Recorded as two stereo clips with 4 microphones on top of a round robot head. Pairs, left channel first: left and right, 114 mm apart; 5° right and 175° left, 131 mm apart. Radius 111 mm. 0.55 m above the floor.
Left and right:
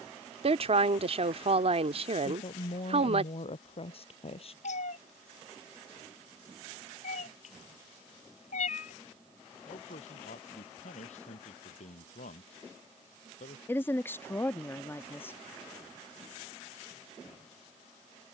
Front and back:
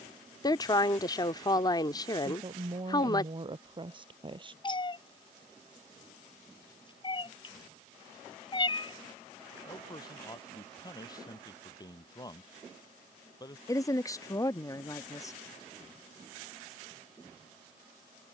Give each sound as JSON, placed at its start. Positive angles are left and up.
{"t": 0.4, "sound": "a woman speaking", "azimuth_deg": -65}
{"t": 2.2, "sound": "a woman speaking", "azimuth_deg": 125}
{"t": 4.6, "sound": "a cat meowing", "azimuth_deg": 50}
{"t": 9.7, "sound": "a man speaking", "azimuth_deg": 55}
{"t": 13.7, "sound": "a woman speaking", "azimuth_deg": 35}